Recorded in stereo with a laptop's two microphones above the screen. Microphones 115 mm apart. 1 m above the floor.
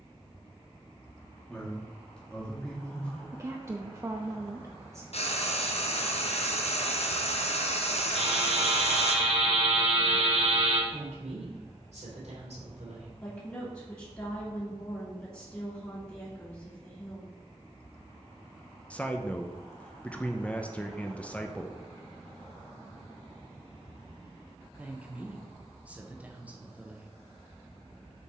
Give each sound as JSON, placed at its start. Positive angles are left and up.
{"t": 1.5, "sound": "a man speaking", "side_deg": 10, "distance_m": 1.7}
{"t": 3.3, "sound": "a woman speaking", "side_deg": -25, "distance_m": 0.6}
{"t": 5.1, "sound": "frying", "side_deg": 65, "distance_m": 0.8}
{"t": 8.2, "sound": "a buzzer", "side_deg": -75, "distance_m": 1.9}
{"t": 10.9, "sound": "a woman speaking", "side_deg": -85, "distance_m": 3.0}
{"t": 13.2, "sound": "a woman speaking", "side_deg": 25, "distance_m": 2.0}
{"t": 18.9, "sound": "a man speaking", "side_deg": 10, "distance_m": 0.7}
{"t": 24.8, "sound": "a woman speaking", "side_deg": -15, "distance_m": 1.0}